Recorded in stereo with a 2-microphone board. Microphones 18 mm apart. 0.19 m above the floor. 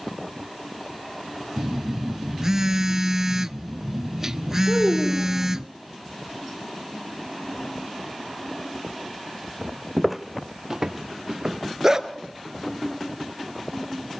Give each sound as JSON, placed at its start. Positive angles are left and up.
{"t": 1.6, "sound": "a phone buzzing", "side_deg": -25, "distance_m": 0.5}
{"t": 4.7, "sound": "a child speaking", "side_deg": -5, "distance_m": 5.5}
{"t": 10.0, "sound": "footsteps", "side_deg": 5, "distance_m": 0.7}
{"t": 11.8, "sound": "a dog barking", "side_deg": -25, "distance_m": 1.2}